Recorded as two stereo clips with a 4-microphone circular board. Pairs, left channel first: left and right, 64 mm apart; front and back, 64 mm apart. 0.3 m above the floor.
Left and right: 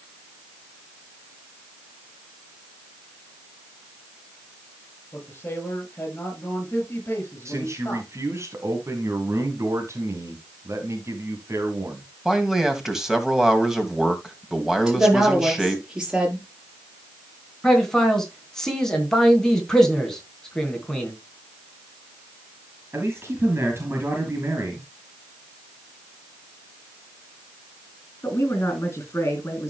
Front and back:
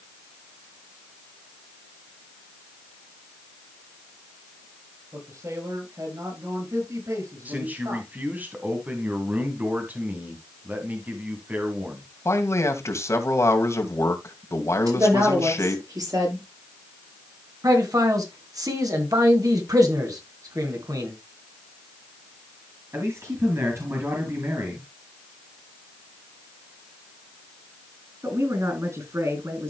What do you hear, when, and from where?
5.1 s a man speaking: 150° left, 5 m
7.5 s a man speaking: 120° right, 2 m
12.2 s a man speaking: 10° right, 2 m
14.9 s a woman speaking: 170° right, 5.5 m
17.6 s a man speaking: 175° left, 3 m
22.9 s a man speaking: 140° right, 4 m
28.2 s a woman speaking: 140° left, 4.5 m